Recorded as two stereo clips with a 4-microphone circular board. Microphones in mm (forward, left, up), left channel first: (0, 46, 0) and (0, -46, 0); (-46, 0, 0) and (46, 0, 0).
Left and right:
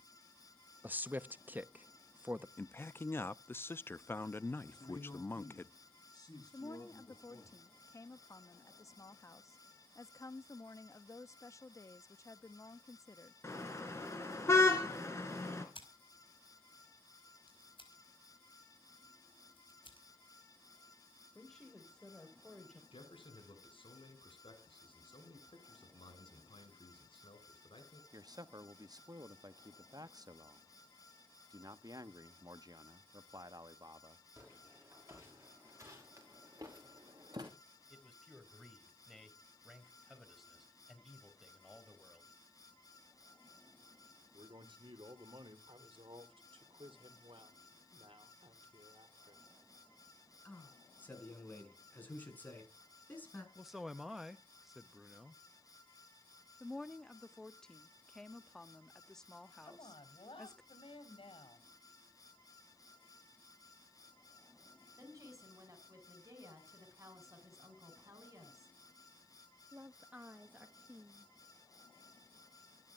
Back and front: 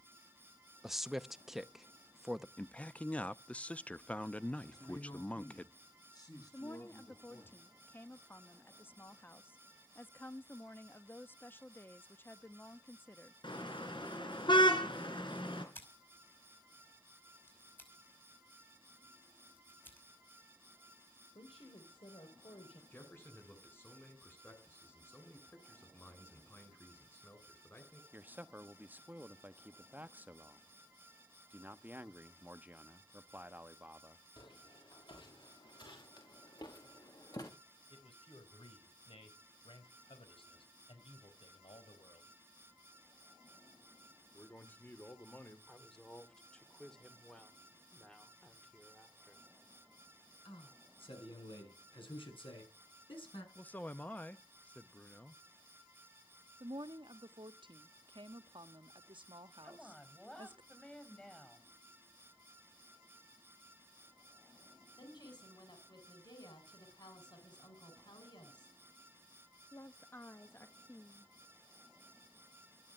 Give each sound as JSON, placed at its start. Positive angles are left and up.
{"t": 0.8, "sound": "a man speaking", "azimuth_deg": -80, "distance_m": 0.6}
{"t": 2.6, "sound": "a man speaking", "azimuth_deg": 125, "distance_m": 0.5}
{"t": 4.7, "sound": "a man speaking", "azimuth_deg": 135, "distance_m": 9.0}
{"t": 6.5, "sound": "a woman speaking", "azimuth_deg": 125, "distance_m": 0.6}
{"t": 13.4, "sound": "a car horn", "azimuth_deg": 150, "distance_m": 3.5}
{"t": 15.8, "sound": "scissors", "azimuth_deg": 115, "distance_m": 5.0}
{"t": 21.4, "sound": "a woman speaking", "azimuth_deg": 175, "distance_m": 3.5}
{"t": 22.9, "sound": "a man speaking", "azimuth_deg": 115, "distance_m": 7.0}
{"t": 28.1, "sound": "a man speaking", "azimuth_deg": -65, "distance_m": 0.9}
{"t": 34.4, "sound": "footsteps", "azimuth_deg": -155, "distance_m": 7.5}
{"t": 37.9, "sound": "a man speaking", "azimuth_deg": 180, "distance_m": 4.0}
{"t": 44.3, "sound": "a man speaking", "azimuth_deg": -115, "distance_m": 2.5}
{"t": 45.7, "sound": "a woman speaking", "azimuth_deg": -100, "distance_m": 2.5}
{"t": 50.5, "sound": "a man speaking", "azimuth_deg": 160, "distance_m": 7.5}
{"t": 53.5, "sound": "a man speaking", "azimuth_deg": -170, "distance_m": 0.8}
{"t": 56.6, "sound": "a woman speaking", "azimuth_deg": 5, "distance_m": 0.9}
{"t": 59.6, "sound": "a woman speaking", "azimuth_deg": 105, "distance_m": 4.0}
{"t": 65.0, "sound": "a woman speaking", "azimuth_deg": -145, "distance_m": 6.5}
{"t": 69.7, "sound": "a woman speaking", "azimuth_deg": -145, "distance_m": 0.7}